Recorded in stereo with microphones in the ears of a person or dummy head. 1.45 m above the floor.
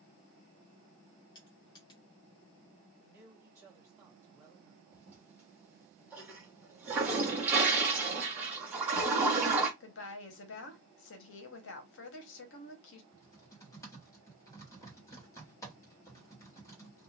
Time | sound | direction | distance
1.4 | crushing | 20° left (ahead or behind) | 1.3 m
3.0 | a man speaking | 15° right (ahead or behind) | 1.4 m
4.9 | a toilet flushing | 10° right (ahead or behind) | 0.9 m
9.8 | a woman speaking | 70° left (ahead or behind) | 0.9 m
13.1 | typing on a keyboard | 15° left (ahead or behind) | 1.2 m